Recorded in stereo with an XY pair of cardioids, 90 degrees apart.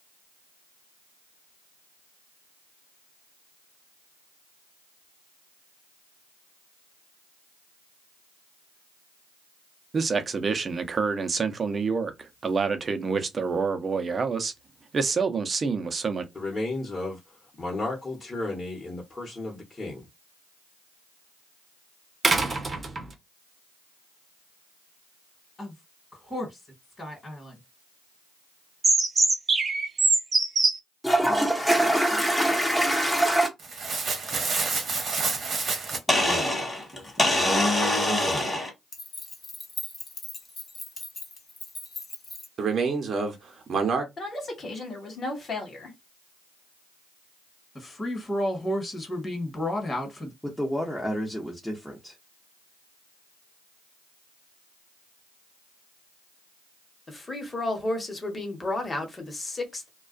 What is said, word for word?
This exhibition occurred in central New York, a latitude in which the aurora borealis is seldom seen with so much. The remains of monarchical tyranny in the person of the king. Of course it's Sky Island. The remains of monarch. But on this occasion, there was no failure. The free-for-all horses were being brought out for... With the water adders, it was different. The free-for-all horses were being brought out for the sixth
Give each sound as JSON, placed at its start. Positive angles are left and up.
{"t": 9.9, "sound": "a man speaking", "azimuth_deg": -40, "distance_m": 0.6}
{"t": 16.4, "sound": "a man speaking", "azimuth_deg": 30, "distance_m": 0.9}
{"t": 22.2, "sound": "a door slam", "azimuth_deg": -35, "distance_m": 0.8}
{"t": 25.6, "sound": "a woman speaking", "azimuth_deg": 25, "distance_m": 1.3}
{"t": 28.8, "sound": "a bird", "azimuth_deg": -40, "distance_m": 0.7}
{"t": 31.0, "sound": "a toilet flushing", "azimuth_deg": 5, "distance_m": 0.7}
{"t": 33.6, "sound": "tearing paper", "azimuth_deg": -55, "distance_m": 1.1}
{"t": 36.1, "sound": "a blender", "azimuth_deg": 20, "distance_m": 1.1}
{"t": 38.9, "sound": "keys jangling", "azimuth_deg": 45, "distance_m": 1.1}
{"t": 42.6, "sound": "a man speaking", "azimuth_deg": -55, "distance_m": 0.8}
{"t": 44.2, "sound": "a woman speaking", "azimuth_deg": 50, "distance_m": 1.1}
{"t": 47.8, "sound": "a woman speaking", "azimuth_deg": 30, "distance_m": 1.3}
{"t": 50.4, "sound": "a man speaking", "azimuth_deg": 5, "distance_m": 0.7}
{"t": 57.1, "sound": "a woman speaking", "azimuth_deg": 25, "distance_m": 1.0}